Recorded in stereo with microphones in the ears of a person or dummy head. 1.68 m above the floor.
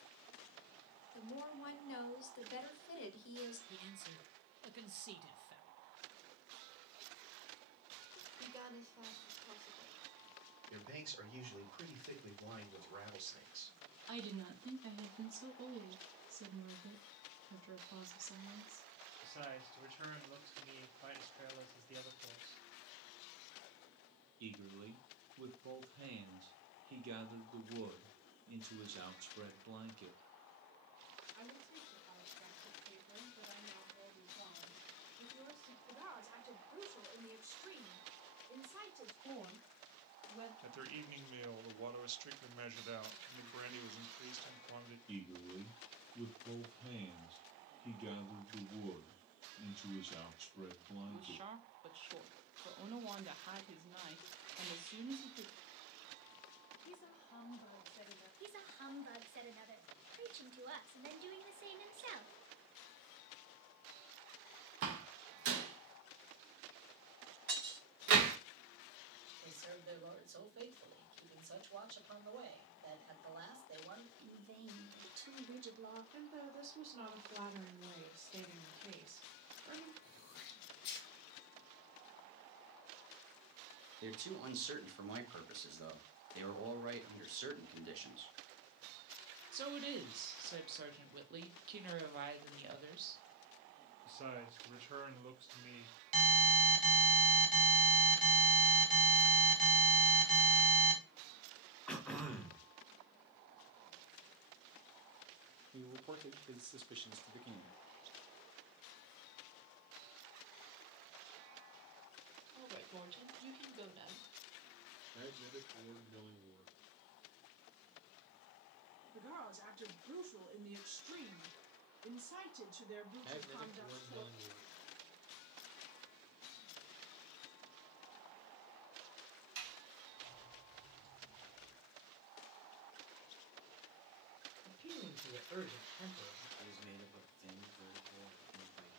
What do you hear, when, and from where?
1.1 s a woman speaking: 65° left (ahead or behind), 0.9 m
3.7 s a man speaking: 55° right (ahead or behind), 0.7 m
8.4 s a woman speaking: 20° right (ahead or behind), 1.0 m
10.7 s a man speaking: 70° right (ahead or behind), 2 m
14.1 s a woman speaking: 80° right, 1.9 m
19.2 s a man speaking: 40° right (ahead or behind), 1.2 m
24.4 s a man speaking: 85° right, 0.7 m
31.3 s a woman speaking: 45° right (ahead or behind), 2.5 m
35.9 s a woman speaking: 10° right (ahead or behind), 0.9 m
39.2 s a woman speaking: 25° right (ahead or behind), 1.5 m
40.6 s a man speaking: 75° right (ahead or behind), 0.8 m
45.1 s a man speaking: 30° right (ahead or behind), 1.6 m
51.1 s a woman speaking: 30° right (ahead or behind), 0.6 m
54.5 s a gunshot: 55° right (ahead or behind), 2.5 m
56.9 s a woman speaking: 35° left (ahead or behind), 0.5 m
58.4 s a woman speaking: 45° right (ahead or behind), 0.8 m
64.8 s a door slam: 70° right (ahead or behind), 1.5 m
67.5 s breaking glass: 70° right (ahead or behind), 3.5 m
69.4 s a man speaking: 80° right, 3.5 m
74.2 s a woman speaking: 60° right (ahead or behind), 1.1 m
76.1 s a woman speaking: 35° right (ahead or behind), 1.4 m
80.0 s throat clearing: 55° left (ahead or behind), 0.6 m
84.0 s a man speaking: 70° right (ahead or behind), 1.0 m
89.5 s a woman speaking: 50° right (ahead or behind), 1.0 m
94.0 s a man speaking: 30° right (ahead or behind), 0.6 m
96.1 s an alarm: 35° right (ahead or behind), 2.5 m
101.9 s throat clearing: 5° left (ahead or behind), 1.0 m
105.7 s a man speaking: 25° right (ahead or behind), 0.7 m
112.5 s a woman speaking: 30° right (ahead or behind), 1.2 m
115.1 s a man speaking: 80° right, 2.0 m
119.1 s a woman speaking: 70° right (ahead or behind), 3 m
123.2 s a man speaking: 30° right (ahead or behind), 1.0 m
129.6 s a sliding door: 70° right (ahead or behind), 2.5 m
134.7 s a man speaking: 30° right (ahead or behind), 1.1 m
136.6 s a man speaking: 50° right (ahead or behind), 3 m